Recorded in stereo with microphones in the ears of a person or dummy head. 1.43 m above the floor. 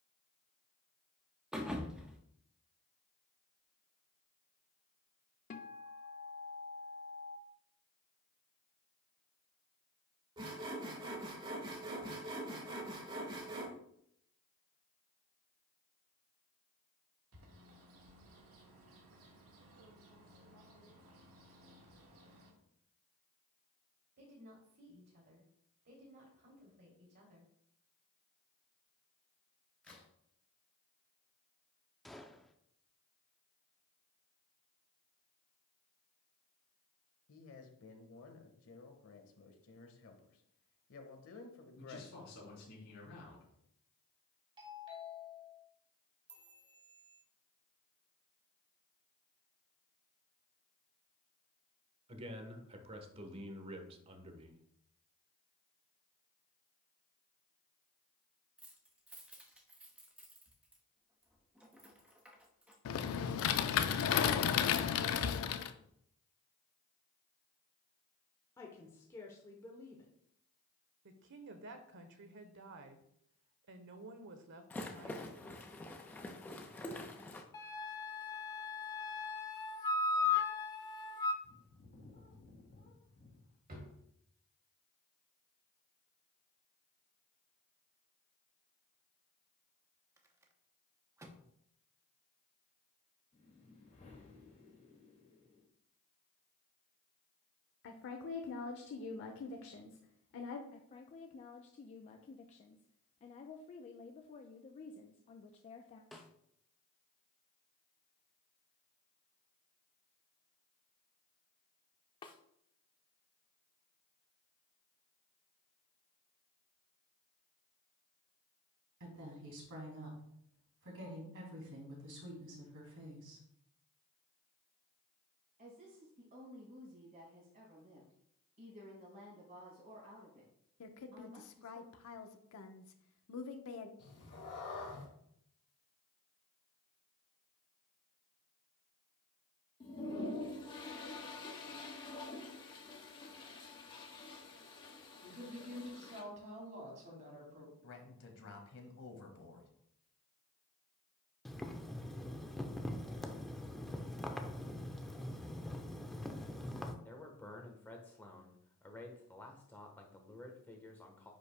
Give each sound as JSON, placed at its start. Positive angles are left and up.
{"t": 1.5, "sound": "a thud", "side_deg": -5, "distance_m": 0.9}
{"t": 5.5, "sound": "a guitar", "side_deg": 40, "distance_m": 0.7}
{"t": 10.4, "sound": "sawing", "side_deg": -25, "distance_m": 1.5}
{"t": 17.3, "sound": "a bird", "side_deg": -75, "distance_m": 1.6}
{"t": 24.2, "sound": "a woman speaking", "side_deg": -50, "distance_m": 3.0}
{"t": 29.8, "sound": "a crack", "side_deg": 5, "distance_m": 3.5}
{"t": 32.0, "sound": "a gunshot", "side_deg": 0, "distance_m": 0.5}
{"t": 37.3, "sound": "a man speaking", "side_deg": 65, "distance_m": 1.4}
{"t": 41.8, "sound": "a man speaking", "side_deg": 50, "distance_m": 3.5}
{"t": 44.6, "sound": "a doorbell", "side_deg": -25, "distance_m": 2.5}
{"t": 46.3, "sound": "a chime", "side_deg": -15, "distance_m": 2.5}
{"t": 52.1, "sound": "a man speaking", "side_deg": -30, "distance_m": 1.1}
{"t": 58.6, "sound": "keys jangling", "side_deg": -5, "distance_m": 1.0}
{"t": 62.9, "sound": "typing on a keyboard", "side_deg": 70, "distance_m": 0.6}
{"t": 68.6, "sound": "a woman speaking", "side_deg": 15, "distance_m": 0.9}
{"t": 71.0, "sound": "a woman speaking", "side_deg": -60, "distance_m": 0.9}
{"t": 74.7, "sound": "a rattle", "side_deg": 10, "distance_m": 0.7}
{"t": 77.5, "sound": "a flute", "side_deg": 20, "distance_m": 0.5}
{"t": 81.4, "sound": "a bird", "side_deg": 55, "distance_m": 1.9}
{"t": 83.7, "sound": "a drawer", "side_deg": -45, "distance_m": 1.7}
{"t": 90.2, "sound": "a rattle", "side_deg": -15, "distance_m": 0.8}
{"t": 93.3, "sound": "a whoosh", "side_deg": 45, "distance_m": 2.0}
{"t": 97.8, "sound": "a woman speaking", "side_deg": 60, "distance_m": 0.9}
{"t": 100.7, "sound": "a woman speaking", "side_deg": 35, "distance_m": 0.6}
{"t": 106.1, "sound": "a snare drum", "side_deg": 0, "distance_m": 0.7}
{"t": 112.2, "sound": "a snare drum", "side_deg": 25, "distance_m": 0.6}
{"t": 119.0, "sound": "a woman speaking", "side_deg": -65, "distance_m": 3.0}
{"t": 125.6, "sound": "a woman speaking", "side_deg": -40, "distance_m": 4.0}
{"t": 130.8, "sound": "a woman speaking", "side_deg": 85, "distance_m": 1.0}
{"t": 134.0, "sound": "a cat meowing", "side_deg": 30, "distance_m": 4.0}
{"t": 139.8, "sound": "a toilet flushing", "side_deg": 20, "distance_m": 1.0}
{"t": 145.2, "sound": "a woman speaking", "side_deg": -40, "distance_m": 2.5}
{"t": 147.8, "sound": "a man speaking", "side_deg": 80, "distance_m": 1.7}
{"t": 151.4, "sound": "boiling", "side_deg": 0, "distance_m": 0.6}
{"t": 157.1, "sound": "a man speaking", "side_deg": 10, "distance_m": 1.2}